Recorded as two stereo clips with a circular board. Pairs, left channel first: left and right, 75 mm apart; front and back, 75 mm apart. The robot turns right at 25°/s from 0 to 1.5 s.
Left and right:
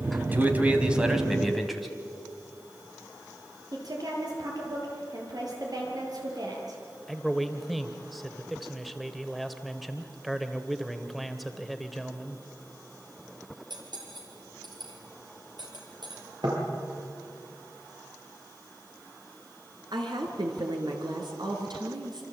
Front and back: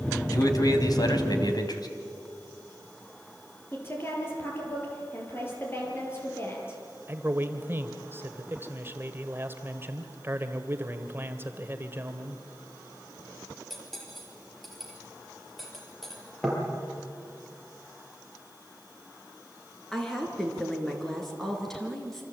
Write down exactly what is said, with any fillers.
Two or three of these letters may be of interest. He took out his pocketbook and placed the banknotes within it. Aggravating thing, said the vixenish lady last mentioned, darting a withering glance at the heavy gentleman. I have been filling my glass all the time.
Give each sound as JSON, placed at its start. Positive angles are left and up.
{"t": 0.3, "sound": "a man speaking", "azimuth_deg": -30, "distance_m": 2.5}
{"t": 3.7, "sound": "a woman speaking", "azimuth_deg": -60, "distance_m": 8.5}
{"t": 7.1, "sound": "a man speaking", "azimuth_deg": 180, "distance_m": 1.6}
{"t": 13.7, "sound": "cutlery clinking", "azimuth_deg": -90, "distance_m": 5.0}
{"t": 16.4, "sound": "knocking", "azimuth_deg": -85, "distance_m": 6.5}
{"t": 19.9, "sound": "a woman speaking", "azimuth_deg": -85, "distance_m": 4.5}